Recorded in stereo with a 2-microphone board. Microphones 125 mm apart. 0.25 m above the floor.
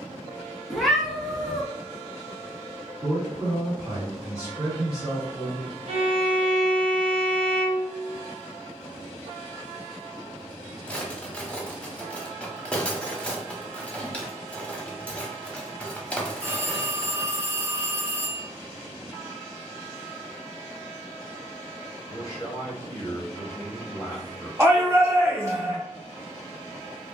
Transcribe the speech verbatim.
George put on a pipe and spread himself for the... Or shall I hear the booming laughter? Are you ready?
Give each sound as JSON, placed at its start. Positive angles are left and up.
{"t": 0.7, "sound": "a cat meowing", "side_deg": 0, "distance_m": 0.6}
{"t": 3.0, "sound": "a man speaking", "side_deg": -20, "distance_m": 2.0}
{"t": 5.9, "sound": "a violin", "side_deg": -50, "distance_m": 0.6}
{"t": 10.9, "sound": "a drawer", "side_deg": 10, "distance_m": 0.5}
{"t": 16.4, "sound": "a phone ringing", "side_deg": -15, "distance_m": 1.5}
{"t": 22.1, "sound": "a man speaking", "side_deg": 30, "distance_m": 1.3}
{"t": 24.6, "sound": "a shout", "side_deg": -25, "distance_m": 1.3}